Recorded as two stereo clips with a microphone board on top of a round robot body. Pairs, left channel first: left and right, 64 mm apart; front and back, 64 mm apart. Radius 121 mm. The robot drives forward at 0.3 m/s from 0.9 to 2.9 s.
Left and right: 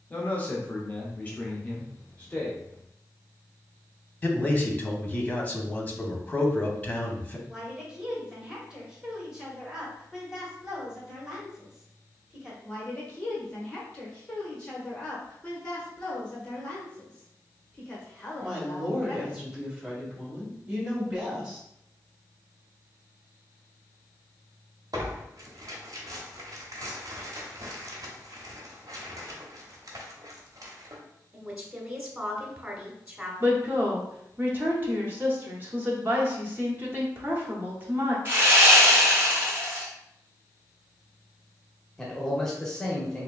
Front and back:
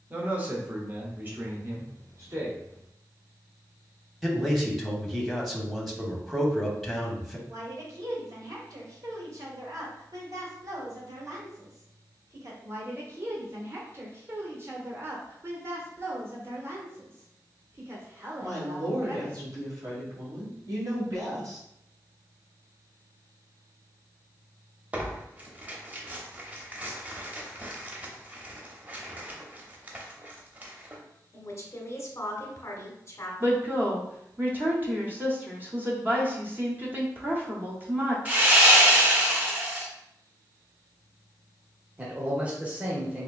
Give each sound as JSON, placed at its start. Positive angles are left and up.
{"t": 0.1, "sound": "a man speaking", "azimuth_deg": 135, "distance_m": 1.1}
{"t": 4.2, "sound": "a man speaking", "azimuth_deg": 95, "distance_m": 0.9}
{"t": 7.5, "sound": "a woman speaking", "azimuth_deg": -165, "distance_m": 1.7}
{"t": 12.6, "sound": "a woman speaking", "azimuth_deg": 155, "distance_m": 1.2}
{"t": 18.4, "sound": "a woman speaking", "azimuth_deg": -165, "distance_m": 2.0}
{"t": 24.9, "sound": "tearing paper", "azimuth_deg": -115, "distance_m": 0.9}
{"t": 31.3, "sound": "a woman speaking", "azimuth_deg": -25, "distance_m": 1.1}
{"t": 33.4, "sound": "a woman speaking", "azimuth_deg": -130, "distance_m": 1.3}
{"t": 38.2, "sound": "sawing", "azimuth_deg": -125, "distance_m": 1.6}
{"t": 42.0, "sound": "a man speaking", "azimuth_deg": 155, "distance_m": 1.0}